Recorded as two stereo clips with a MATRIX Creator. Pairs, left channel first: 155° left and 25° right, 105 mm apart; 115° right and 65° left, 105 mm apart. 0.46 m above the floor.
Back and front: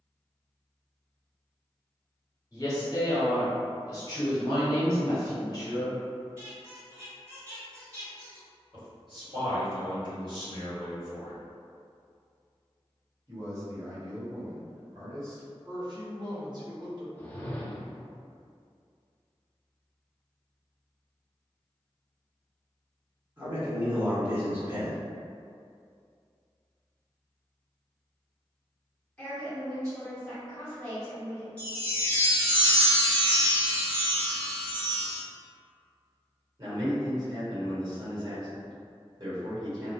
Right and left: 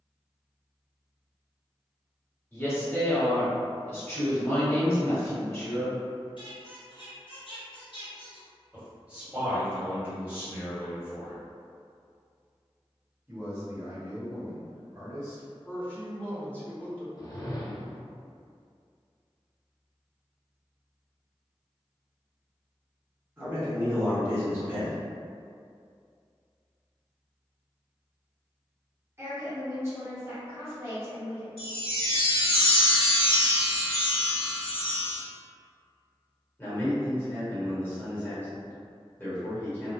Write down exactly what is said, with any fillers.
Yes, they are. As true as my name's Matthew, monsieur. A f- spy fell into the snare laid for him. He was the ideal woman, artist. For a few moments, he looked at. I reckon we know our business better. Erica and the Wind Children sat cross-legged and waited. Now, many things happen when the sun is absent. Therefore, he cannot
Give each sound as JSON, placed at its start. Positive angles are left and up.
{"t": 2.5, "sound": "a woman speaking", "azimuth_deg": -170, "distance_m": 1.1}
{"t": 6.4, "sound": "a squeak", "azimuth_deg": -85, "distance_m": 1.5}
{"t": 8.7, "sound": "a man speaking", "azimuth_deg": 0, "distance_m": 1.8}
{"t": 13.3, "sound": "a man speaking", "azimuth_deg": 10, "distance_m": 2.0}
{"t": 15.6, "sound": "a woman speaking", "azimuth_deg": -40, "distance_m": 1.1}
{"t": 17.2, "sound": "a whoosh", "azimuth_deg": -140, "distance_m": 0.6}
{"t": 23.4, "sound": "a man speaking", "azimuth_deg": 20, "distance_m": 1.4}
{"t": 29.2, "sound": "a woman speaking", "azimuth_deg": 90, "distance_m": 1.4}
{"t": 31.6, "sound": "a chime", "azimuth_deg": 85, "distance_m": 1.0}
{"t": 36.6, "sound": "a man speaking", "azimuth_deg": -50, "distance_m": 1.4}